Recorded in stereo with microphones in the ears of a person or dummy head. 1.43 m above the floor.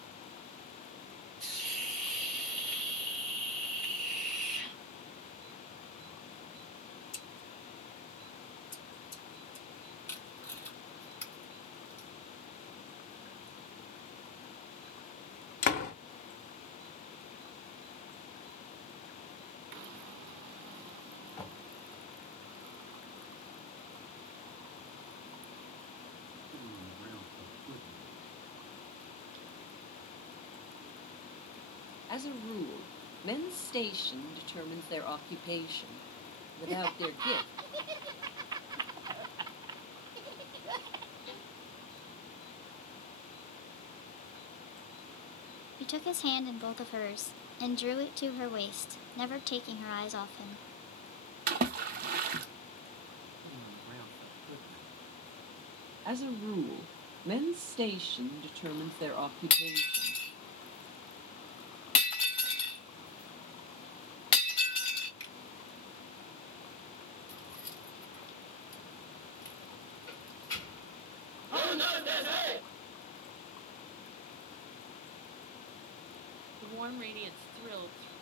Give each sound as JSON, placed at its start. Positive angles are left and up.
{"t": 1.4, "sound": "a hiss", "side_deg": 0, "distance_m": 1.5}
{"t": 7.1, "sound": "scissors", "side_deg": 25, "distance_m": 1.8}
{"t": 10.1, "sound": "tape being pulled", "side_deg": 15, "distance_m": 1.8}
{"t": 15.6, "sound": "a door slam", "side_deg": 35, "distance_m": 0.6}
{"t": 21.4, "sound": "knocking", "side_deg": 20, "distance_m": 0.7}
{"t": 26.5, "sound": "a man speaking", "side_deg": 10, "distance_m": 2.5}
{"t": 32.1, "sound": "a woman speaking", "side_deg": 25, "distance_m": 0.8}
{"t": 36.7, "sound": "laughter", "side_deg": -20, "distance_m": 0.5}
{"t": 41.3, "sound": "a violin", "side_deg": 30, "distance_m": 2.0}
{"t": 45.8, "sound": "a woman speaking", "side_deg": 70, "distance_m": 0.5}
{"t": 51.5, "sound": "a splash", "side_deg": -45, "distance_m": 0.7}
{"t": 53.4, "sound": "a man speaking", "side_deg": -75, "distance_m": 0.8}
{"t": 56.0, "sound": "a woman speaking", "side_deg": -25, "distance_m": 0.6}
{"t": 59.5, "sound": "breaking glass", "side_deg": 30, "distance_m": 1.9}
{"t": 65.2, "sound": "a finger snap", "side_deg": 25, "distance_m": 2.5}
{"t": 67.3, "sound": "keys jangling", "side_deg": 20, "distance_m": 2.5}
{"t": 71.5, "sound": "a shout", "side_deg": -10, "distance_m": 1.0}
{"t": 76.6, "sound": "a woman speaking", "side_deg": -45, "distance_m": 0.6}